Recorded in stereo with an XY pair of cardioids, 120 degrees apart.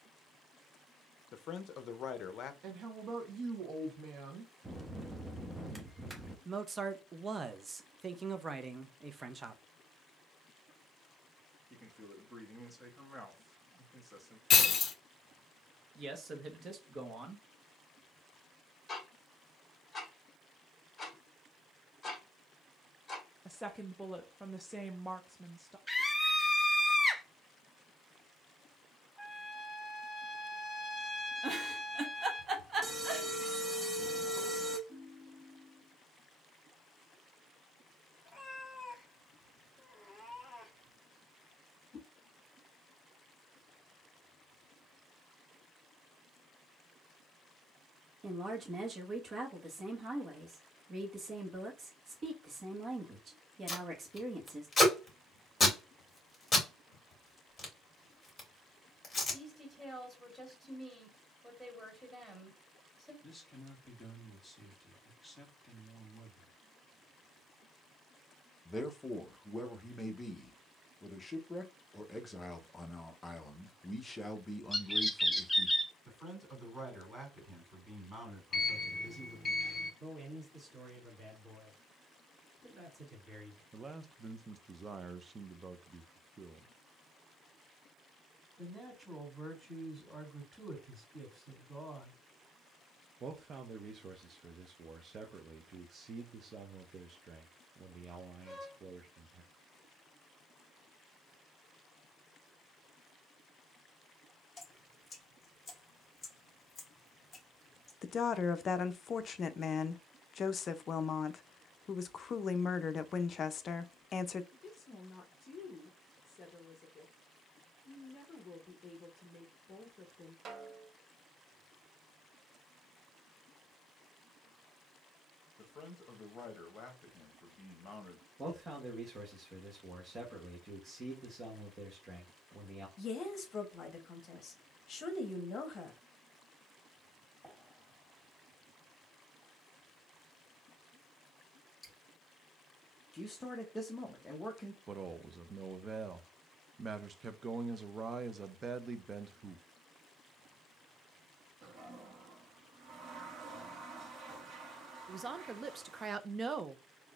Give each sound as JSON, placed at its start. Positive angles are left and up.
{"t": 1.3, "sound": "a man speaking", "azimuth_deg": 55, "distance_m": 0.6}
{"t": 2.6, "sound": "a woman speaking", "azimuth_deg": -60, "distance_m": 1.2}
{"t": 4.6, "sound": "a bell", "azimuth_deg": -10, "distance_m": 0.9}
{"t": 6.5, "sound": "a man speaking", "azimuth_deg": -25, "distance_m": 0.6}
{"t": 11.7, "sound": "a man speaking", "azimuth_deg": -10, "distance_m": 1.5}
{"t": 14.5, "sound": "breaking glass", "azimuth_deg": 45, "distance_m": 0.7}
{"t": 15.9, "sound": "a man speaking", "azimuth_deg": -45, "distance_m": 1.3}
{"t": 18.9, "sound": "ticking", "azimuth_deg": 25, "distance_m": 1.9}
{"t": 23.4, "sound": "a woman speaking", "azimuth_deg": -5, "distance_m": 0.5}
{"t": 25.9, "sound": "a scream", "azimuth_deg": 5, "distance_m": 0.7}
{"t": 29.2, "sound": "a trumpet", "azimuth_deg": 5, "distance_m": 1.8}
{"t": 31.4, "sound": "a giggle", "azimuth_deg": -40, "distance_m": 0.9}
{"t": 32.8, "sound": "an alarm", "azimuth_deg": -20, "distance_m": 0.9}
{"t": 34.9, "sound": "a ringtone", "azimuth_deg": -10, "distance_m": 2.5}
{"t": 38.2, "sound": "a cat meowing", "azimuth_deg": 5, "distance_m": 1.4}
{"t": 41.9, "sound": "a whoosh", "azimuth_deg": 40, "distance_m": 1.8}
{"t": 48.2, "sound": "a woman speaking", "azimuth_deg": -35, "distance_m": 1.5}
{"t": 53.7, "sound": "tape being pulled", "azimuth_deg": 25, "distance_m": 2.0}
{"t": 59.3, "sound": "a woman speaking", "azimuth_deg": -5, "distance_m": 2.5}
{"t": 63.2, "sound": "a man speaking", "azimuth_deg": 0, "distance_m": 1.9}
{"t": 68.7, "sound": "a man speaking", "azimuth_deg": 15, "distance_m": 0.8}
{"t": 74.7, "sound": "a bird", "azimuth_deg": 5, "distance_m": 0.8}
{"t": 76.0, "sound": "a man speaking", "azimuth_deg": -10, "distance_m": 3.0}
{"t": 78.5, "sound": "a sliding door", "azimuth_deg": 40, "distance_m": 1.7}
{"t": 80.0, "sound": "a man speaking", "azimuth_deg": -10, "distance_m": 3.0}
{"t": 83.7, "sound": "a man speaking", "azimuth_deg": -25, "distance_m": 0.6}
{"t": 88.6, "sound": "a man speaking", "azimuth_deg": -5, "distance_m": 3.0}
{"t": 93.2, "sound": "a man speaking", "azimuth_deg": -40, "distance_m": 0.6}
{"t": 98.4, "sound": "a violin", "azimuth_deg": 5, "distance_m": 2.0}
{"t": 104.6, "sound": "dripping", "azimuth_deg": 25, "distance_m": 1.4}
{"t": 108.0, "sound": "a woman speaking", "azimuth_deg": 40, "distance_m": 0.6}
{"t": 114.5, "sound": "a woman speaking", "azimuth_deg": 35, "distance_m": 0.9}
{"t": 120.5, "sound": "a snare drum", "azimuth_deg": -55, "distance_m": 0.8}
{"t": 125.6, "sound": "a man speaking", "azimuth_deg": 45, "distance_m": 1.3}
{"t": 128.4, "sound": "a man speaking", "azimuth_deg": -30, "distance_m": 1.2}
{"t": 133.0, "sound": "a woman speaking", "azimuth_deg": 45, "distance_m": 1.3}
{"t": 137.4, "sound": "a gunshot", "azimuth_deg": -5, "distance_m": 2.5}
{"t": 141.8, "sound": "dripping", "azimuth_deg": 10, "distance_m": 1.9}
{"t": 143.1, "sound": "a man speaking", "azimuth_deg": 15, "distance_m": 0.9}
{"t": 144.9, "sound": "a man speaking", "azimuth_deg": -35, "distance_m": 0.6}
{"t": 151.6, "sound": "a toilet flushing", "azimuth_deg": -55, "distance_m": 1.5}
{"t": 155.1, "sound": "a woman speaking", "azimuth_deg": -35, "distance_m": 0.5}